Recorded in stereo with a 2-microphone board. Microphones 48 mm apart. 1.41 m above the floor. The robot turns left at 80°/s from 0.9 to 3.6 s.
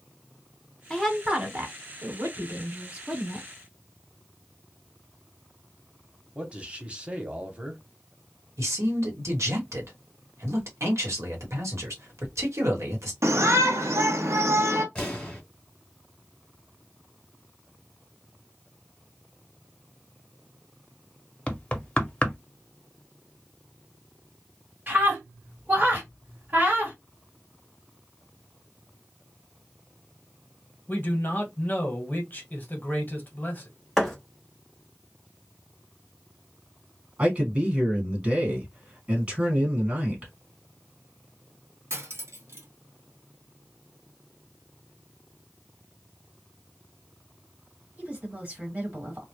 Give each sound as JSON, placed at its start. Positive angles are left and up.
{"t": 0.9, "sound": "a woman speaking", "azimuth_deg": 5, "distance_m": 0.7}
{"t": 6.3, "sound": "a man speaking", "side_deg": -25, "distance_m": 0.8}
{"t": 8.6, "sound": "a man speaking", "side_deg": -75, "distance_m": 1.1}
{"t": 13.2, "sound": "a shout", "side_deg": -70, "distance_m": 0.8}
{"t": 14.9, "sound": "an explosion", "side_deg": 20, "distance_m": 1.3}
{"t": 21.5, "sound": "knocking", "side_deg": 25, "distance_m": 0.6}
{"t": 24.9, "sound": "a scream", "side_deg": -30, "distance_m": 1.2}
{"t": 30.9, "sound": "a man speaking", "side_deg": 35, "distance_m": 1.0}
{"t": 34.0, "sound": "a thud", "side_deg": 0, "distance_m": 1.0}
{"t": 37.2, "sound": "a man speaking", "side_deg": -30, "distance_m": 1.4}
{"t": 41.9, "sound": "cutlery clinking", "side_deg": -55, "distance_m": 0.9}
{"t": 48.0, "sound": "a woman speaking", "side_deg": -35, "distance_m": 1.4}